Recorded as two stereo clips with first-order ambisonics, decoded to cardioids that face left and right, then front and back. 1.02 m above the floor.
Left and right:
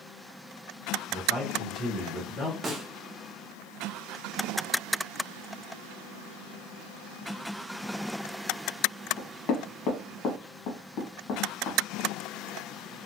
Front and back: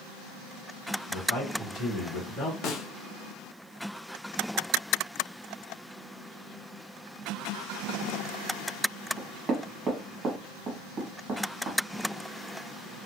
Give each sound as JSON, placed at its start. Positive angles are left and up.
{"t": 1.1, "sound": "a man speaking", "azimuth_deg": 40, "distance_m": 1.4}
{"t": 2.6, "sound": "a snare drum", "azimuth_deg": -25, "distance_m": 0.6}
{"t": 9.2, "sound": "knocking", "azimuth_deg": 120, "distance_m": 0.9}